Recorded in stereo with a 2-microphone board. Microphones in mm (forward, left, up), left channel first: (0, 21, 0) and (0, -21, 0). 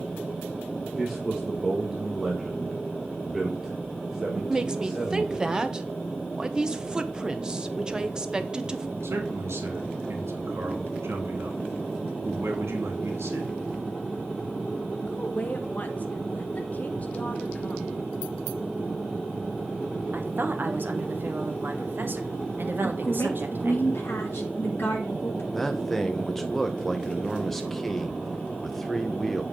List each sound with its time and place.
0.9 s a man speaking: 5° right (ahead or behind), 1.2 m
4.5 s a woman speaking: 20° right (ahead or behind), 0.8 m
9.0 s a man speaking: 80° right, 1.9 m
15.1 s a woman speaking: 40° left (ahead or behind), 1.1 m
20.1 s a woman speaking: 50° right (ahead or behind), 1.1 m
22.8 s a woman speaking: 65° left (ahead or behind), 1.1 m
25.5 s a man speaking: 10° left (ahead or behind), 1.0 m